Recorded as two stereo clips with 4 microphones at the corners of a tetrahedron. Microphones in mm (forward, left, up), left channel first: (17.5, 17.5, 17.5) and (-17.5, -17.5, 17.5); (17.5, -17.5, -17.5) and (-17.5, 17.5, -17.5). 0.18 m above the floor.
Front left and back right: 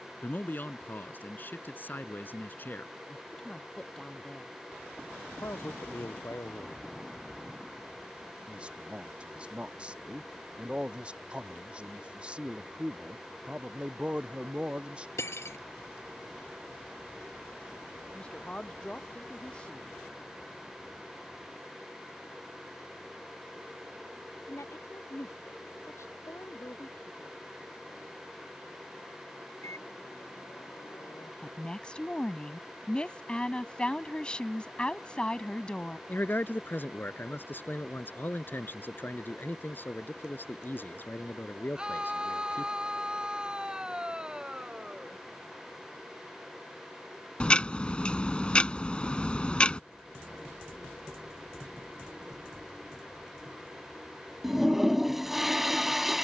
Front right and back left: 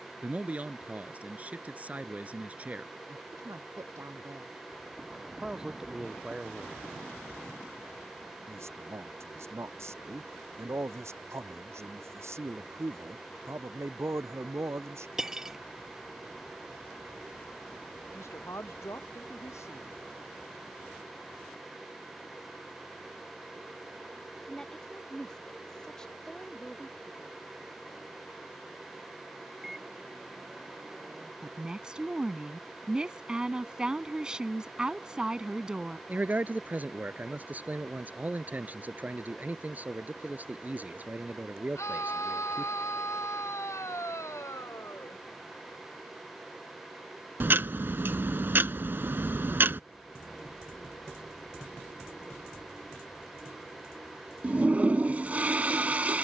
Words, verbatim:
De Morbihan paused and shifted sideways in his chair. Put my foot down there. Miles looked at me inquiringly. Mister Mott is not silly, and all this homage and facile approval probably bored her more than she... Mister Hobbs dropped into his seat. And that excellent Miss, such thorough-worthy people. But next morning, Miss Anna found her shoes outside her door. In regard to the present work, I must disclaim at once all intentions of trying to do anything so ridiculously easy as writing about a real place and real people.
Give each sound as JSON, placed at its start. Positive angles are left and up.
{"t": 0.2, "sound": "a man speaking", "azimuth_deg": 80}
{"t": 3.1, "sound": "a woman speaking", "azimuth_deg": 115}
{"t": 5.4, "sound": "a man speaking", "azimuth_deg": 60}
{"t": 8.5, "sound": "a man speaking", "azimuth_deg": 155}
{"t": 15.2, "sound": "cutlery clinking", "azimuth_deg": 55}
{"t": 18.1, "sound": "a woman speaking", "azimuth_deg": -25}
{"t": 24.5, "sound": "a woman speaking", "azimuth_deg": 30}
{"t": 29.6, "sound": "a microwave", "azimuth_deg": 50}
{"t": 31.4, "sound": "a woman speaking", "azimuth_deg": 80}
{"t": 36.1, "sound": "a man speaking", "azimuth_deg": 80}
{"t": 41.8, "sound": "a scream", "azimuth_deg": -65}
{"t": 47.4, "sound": "ticking", "azimuth_deg": 105}
{"t": 54.4, "sound": "a toilet flushing", "azimuth_deg": 145}